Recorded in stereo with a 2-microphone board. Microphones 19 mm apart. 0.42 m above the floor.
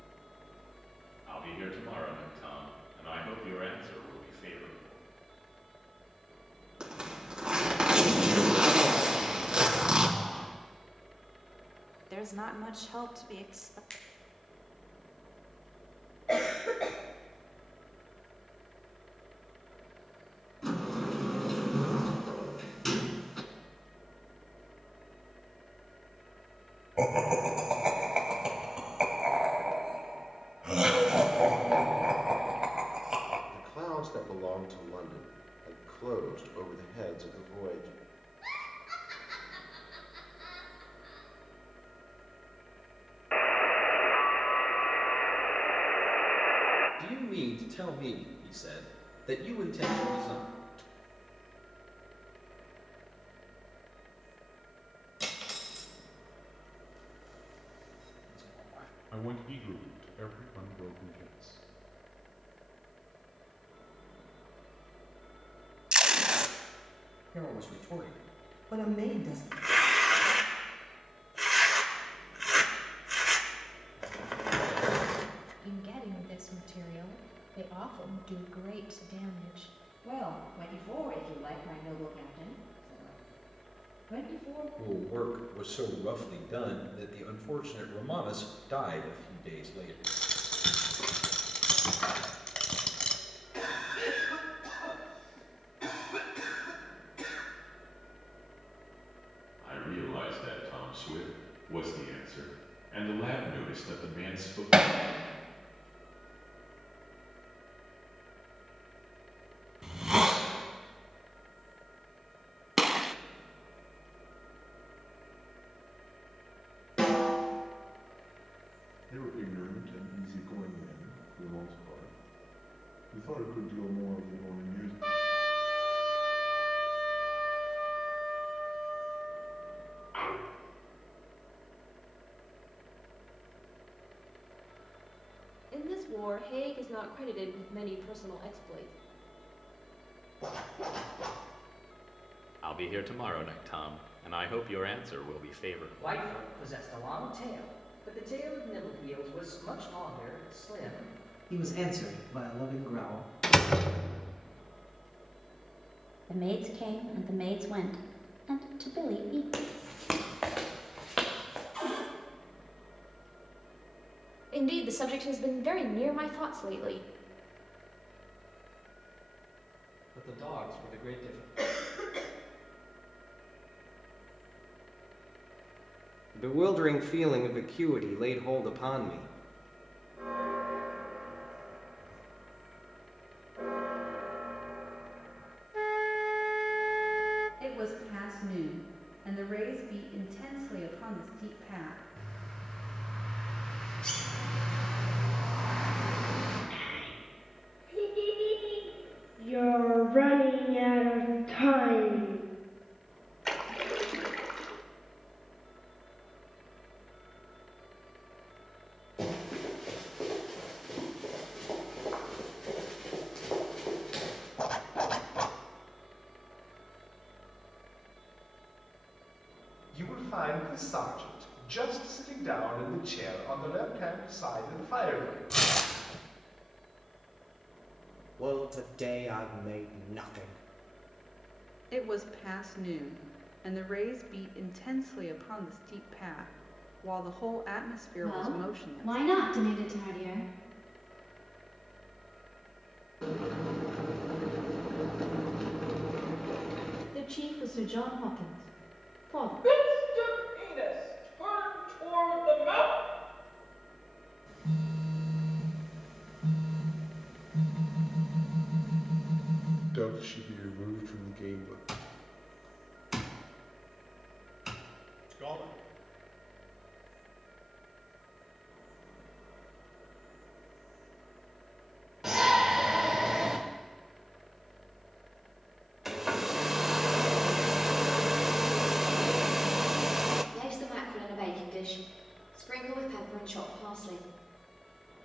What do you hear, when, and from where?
1.3 s a man speaking: 35° left (ahead or behind), 7 m
6.8 s a zipper: 70° right (ahead or behind), 2.5 m
12.1 s a woman speaking: 25° right (ahead or behind), 1.0 m
13.9 s a finger snap: 65° left (ahead or behind), 2 m
16.3 s a cough: 40° left (ahead or behind), 1.7 m
20.6 s a sliding door: 20° left (ahead or behind), 1.5 m
27.0 s laughter: 40° right (ahead or behind), 2 m
33.5 s a man speaking: 30° left (ahead or behind), 1.7 m
38.4 s a giggle: 15° left (ahead or behind), 3 m
43.3 s a buzzer: 70° left (ahead or behind), 0.8 m
47.0 s a man speaking: 25° left (ahead or behind), 2 m
49.8 s a snare drum: 65° left (ahead or behind), 7.5 m
55.2 s cutlery clinking: 10° right (ahead or behind), 0.9 m
59.1 s a man speaking: 45° left (ahead or behind), 1.4 m
65.9 s tape being pulled: 60° right (ahead or behind), 0.6 m
67.3 s a man speaking: 15° right (ahead or behind), 1.7 m
69.5 s tearing paper: 5° right (ahead or behind), 1.1 m
75.6 s a woman speaking: 65° right (ahead or behind), 2.5 m
80.0 s a woman speaking: 70° left (ahead or behind), 5 m
84.8 s a man speaking: 30° left (ahead or behind), 2 m
90.0 s a dropped coin: 80° left, 1.0 m
93.5 s a cough: 70° left (ahead or behind), 4 m
99.6 s a man speaking: 50° left (ahead or behind), 4 m
104.7 s hammering: 60° right (ahead or behind), 1.6 m
109.8 s a hiss: 30° right (ahead or behind), 1.6 m
112.8 s a gunshot: 20° right (ahead or behind), 0.6 m
117.0 s a snare drum: 65° left (ahead or behind), 4.5 m
119.1 s a man speaking: 65° left (ahead or behind), 3.5 m
125.0 s a trumpet: 5° left (ahead or behind), 1.8 m
130.1 s a clunk: 50° left (ahead or behind), 1.1 m
135.7 s a woman speaking: 15° left (ahead or behind), 1.4 m
140.4 s a zipper: 50° left (ahead or behind), 3 m
142.6 s a man speaking: 5° left (ahead or behind), 0.8 m
146.0 s a man speaking: 40° left (ahead or behind), 4 m
151.5 s a man speaking: 45° left (ahead or behind), 4.5 m
153.4 s a door slam: 25° left (ahead or behind), 0.6 m
156.3 s a woman speaking: 65° right (ahead or behind), 2.5 m
159.5 s footsteps: 30° left (ahead or behind), 1.6 m; by 161.6 s 10° left (ahead or behind), 3 m
161.7 s a cupboard door: 70° left (ahead or behind), 6 m
164.5 s a woman speaking: centre (ahead or behind), 1.7 m
170.2 s a man speaking: 55° left (ahead or behind), 4.5 m
171.6 s a cough: 50° left (ahead or behind), 3 m
176.3 s a man speaking: 15° left (ahead or behind), 0.8 m
180.2 s a bell: 40° right (ahead or behind), 0.9 m
185.7 s a flute: 20° right (ahead or behind), 0.5 m
187.6 s a woman speaking: 25° right (ahead or behind), 3 m
192.2 s a bird: 75° left (ahead or behind), 5.5 m
196.7 s a child speaking: 55° left (ahead or behind), 5 m
203.4 s a splash: 20° left (ahead or behind), 1.0 m
209.2 s running footsteps: 30° left (ahead or behind), 6.5 m; by 214.5 s 55° left (ahead or behind), 6 m
214.6 s a zipper: 75° left (ahead or behind), 0.8 m
219.9 s a man speaking: 75° left (ahead or behind), 6 m
225.5 s tearing paper: 35° left (ahead or behind), 1.0 m
228.4 s a man speaking: 35° right (ahead or behind), 0.9 m
231.9 s a woman speaking: 15° left (ahead or behind), 0.9 m
238.2 s a woman speaking: 35° left (ahead or behind), 3 m
243.2 s boiling: 25° left (ahead or behind), 2 m
247.1 s a woman speaking: 45° left (ahead or behind), 1.5 m
249.6 s a shout: 60° left (ahead or behind), 6.5 m
254.5 s a phone buzzing: 15° left (ahead or behind), 4 m
259.9 s a man speaking: 35° left (ahead or behind), 1.5 m
261.9 s an alarm clock: 15° right (ahead or behind), 1.6 m
265.3 s a man speaking: 55° right (ahead or behind), 2.5 m
272.2 s a shout: 25° right (ahead or behind), 1.4 m
276.1 s a hair dryer: 25° right (ahead or behind), 0.7 m
280.5 s a woman speaking: 80° left, 6 m